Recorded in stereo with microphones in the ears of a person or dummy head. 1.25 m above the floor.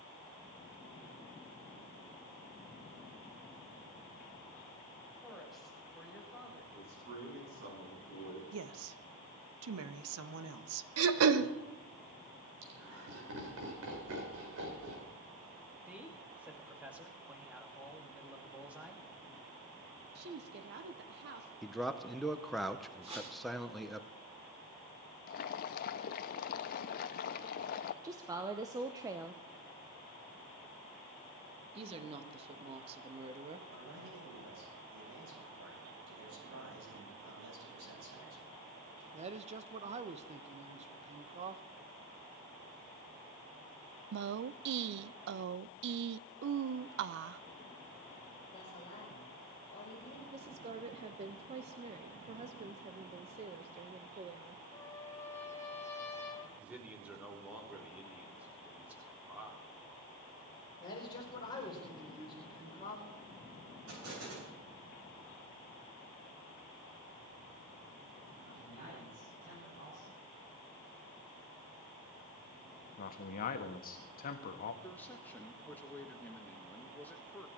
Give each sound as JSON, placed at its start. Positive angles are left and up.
{"t": 5.2, "sound": "a woman speaking", "side_deg": 5, "distance_m": 5.5}
{"t": 6.7, "sound": "a man speaking", "side_deg": -50, "distance_m": 9.5}
{"t": 8.5, "sound": "a woman speaking", "side_deg": -85, "distance_m": 1.3}
{"t": 11.0, "sound": "throat clearing", "side_deg": -90, "distance_m": 1.0}
{"t": 12.6, "sound": "laughter", "side_deg": -75, "distance_m": 4.5}
{"t": 15.9, "sound": "a man speaking", "side_deg": 0, "distance_m": 2.0}
{"t": 20.1, "sound": "a woman speaking", "side_deg": -45, "distance_m": 0.8}
{"t": 21.6, "sound": "a man speaking", "side_deg": 0, "distance_m": 0.7}
{"t": 23.0, "sound": "a whoosh", "side_deg": -30, "distance_m": 5.0}
{"t": 25.3, "sound": "boiling", "side_deg": 45, "distance_m": 0.7}
{"t": 28.0, "sound": "a woman speaking", "side_deg": -15, "distance_m": 0.6}
{"t": 31.8, "sound": "a woman speaking", "side_deg": -35, "distance_m": 1.3}
{"t": 33.7, "sound": "a man speaking", "side_deg": -85, "distance_m": 9.5}
{"t": 39.1, "sound": "a man speaking", "side_deg": -30, "distance_m": 1.1}
{"t": 44.1, "sound": "a woman speaking", "side_deg": -65, "distance_m": 0.6}
{"t": 48.5, "sound": "a woman speaking", "side_deg": 40, "distance_m": 4.5}
{"t": 50.3, "sound": "a woman speaking", "side_deg": -35, "distance_m": 0.9}
{"t": 54.7, "sound": "a trumpet", "side_deg": 20, "distance_m": 2.5}
{"t": 56.6, "sound": "a man speaking", "side_deg": -5, "distance_m": 3.5}
{"t": 60.8, "sound": "a man speaking", "side_deg": 30, "distance_m": 5.5}
{"t": 63.9, "sound": "an explosion", "side_deg": -70, "distance_m": 9.5}
{"t": 68.4, "sound": "a man speaking", "side_deg": -35, "distance_m": 6.0}
{"t": 73.0, "sound": "a man speaking", "side_deg": 55, "distance_m": 1.3}
{"t": 74.8, "sound": "a man speaking", "side_deg": 15, "distance_m": 1.6}